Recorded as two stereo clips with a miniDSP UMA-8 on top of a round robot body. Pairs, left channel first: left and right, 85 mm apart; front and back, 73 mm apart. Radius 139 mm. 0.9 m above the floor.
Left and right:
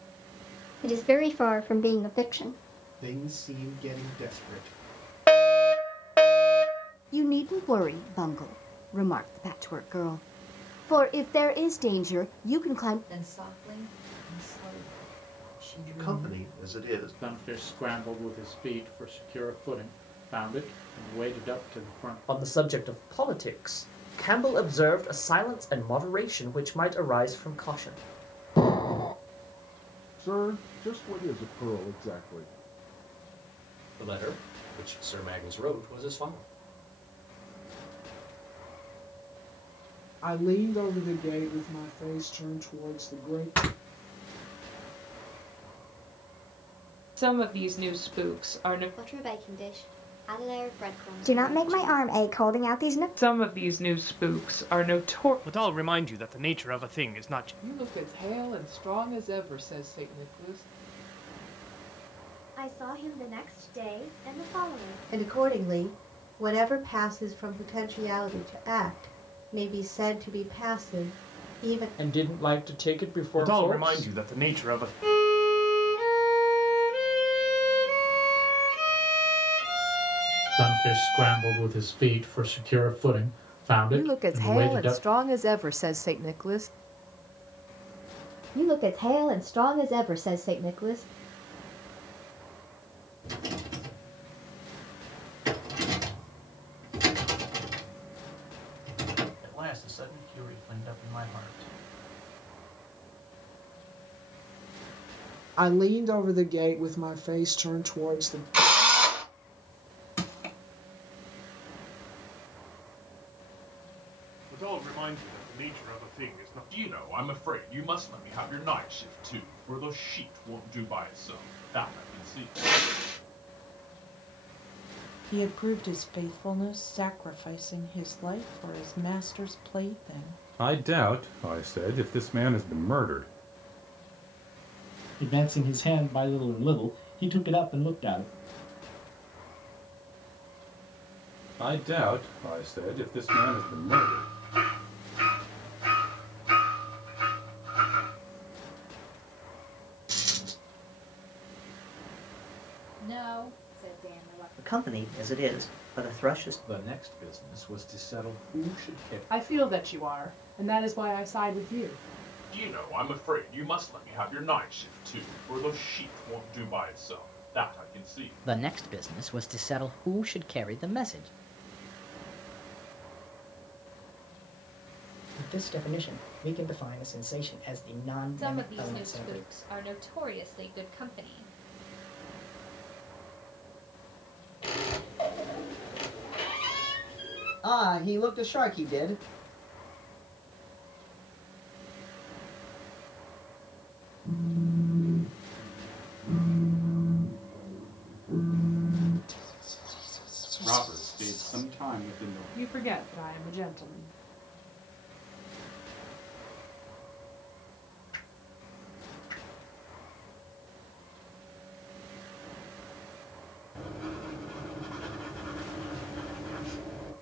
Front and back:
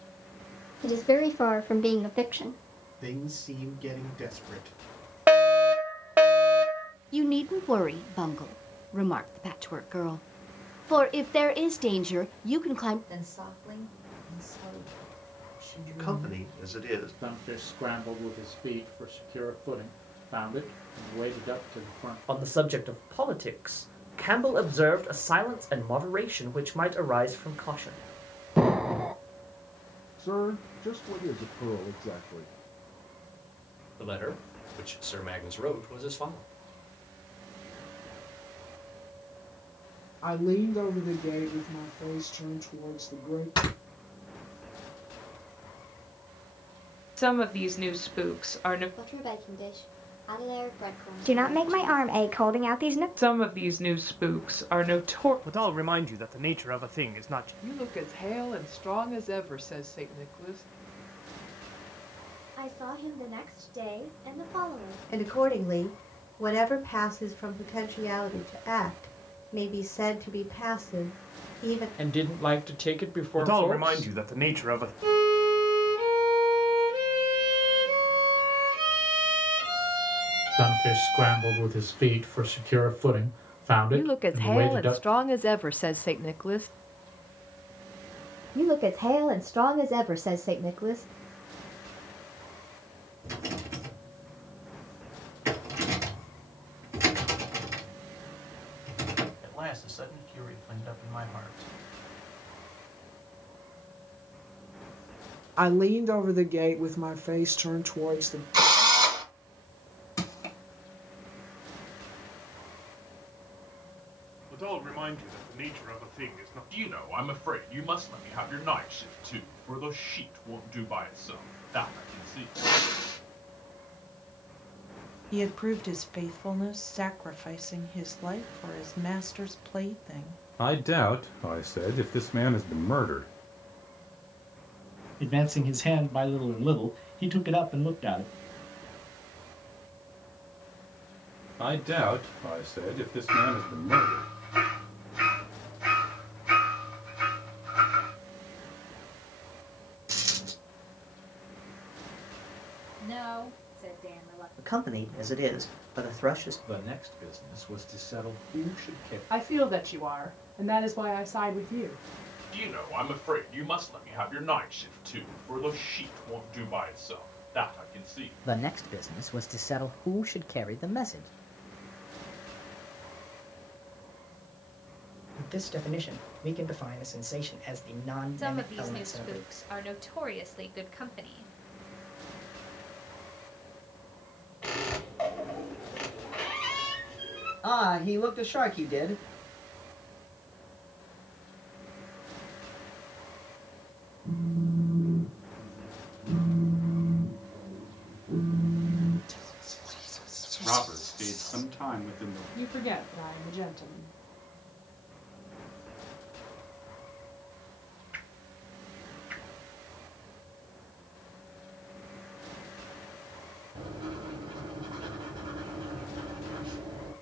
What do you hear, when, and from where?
0.8 s a woman speaking: 10° right, 1.3 m; by 2.6 s 135° left, 1.1 m
3.0 s a man speaking: 90° right, 2.5 m
5.3 s a fire alarm: 140° left, 1.4 m
7.1 s a woman speaking: 75° left, 0.6 m
13.1 s a woman speaking: 135° right, 2.5 m
15.9 s a man speaking: 85° right, 2.0 m
17.2 s a man speaking: 170° right, 1.3 m
22.3 s a man speaking: 125° left, 1.1 m
28.6 s an explosion: 105° left, 0.6 m
30.2 s a man speaking: 30° left, 0.8 m
34.0 s a man speaking: 80° right, 2 m
40.2 s a woman speaking: 35° left, 1.2 m
43.6 s snoring: 15° left, 1.6 m
47.2 s a woman speaking: 80° right, 1.1 m
49.0 s a woman speaking: 5° right, 1.9 m
51.2 s a woman speaking: 120° left, 0.7 m
53.2 s a woman speaking: 140° left, 1.0 m
55.5 s a man speaking: straight behind, 0.6 m
57.6 s a woman speaking: 80° right, 1.3 m
62.6 s a woman speaking: 150° right, 2 m
65.1 s a woman speaking: 50° right, 1.9 m
72.0 s a woman speaking: 75° left, 1.5 m
73.4 s a man speaking: 130° right, 1.0 m
75.0 s a violin: straight behind, 0.8 m
80.6 s a man speaking: 125° right, 2.5 m
83.9 s a woman speaking: 60° right, 0.6 m
88.5 s a woman speaking: 130° right, 0.6 m
93.2 s a rattle: 130° right, 2 m
99.4 s a man speaking: 105° right, 3 m
105.6 s a woman speaking: 125° right, 0.9 m
108.5 s a drill: 165° right, 2.5 m
110.2 s crushing: 35° left, 1.9 m
114.5 s a man speaking: 105° right, 2.5 m
116.7 s a man speaking: 115° right, 2.5 m
122.5 s a whoosh: 10° right, 1.9 m
125.3 s a woman speaking: 80° left, 0.9 m
130.6 s a man speaking: 40° right, 0.7 m
135.2 s a man speaking: 90° left, 1.4 m
141.6 s a man speaking: 110° right, 1.5 m
143.3 s hammering: 105° right, 3 m
150.1 s a dropped coin: 135° right, 1.0 m
153.0 s a woman speaking: 115° right, 2.0 m
154.6 s a man speaking: 145° right, 1.5 m
156.7 s a man speaking: 135° right, 2 m
159.3 s a woman speaking: 140° right, 1.8 m
162.5 s a man speaking: 100° right, 2.5 m
168.4 s a man speaking: 15° right, 0.6 m
175.4 s a man speaking: 90° left, 1.2 m
178.4 s a woman speaking: 90° right, 1.6 m
184.6 s a squeak: 75° left, 1.8 m
187.6 s a man speaking: 65° left, 2 m
194.2 s a phone buzzing: 150° right, 0.9 m
199.3 s whispering: 85° left, 0.7 m
200.6 s a man speaking: 95° right, 2.5 m
202.6 s a woman speaking: 30° left, 1.2 m
208.1 s a whoosh: 115° left, 1.2 m
213.8 s writing: 175° left, 1.4 m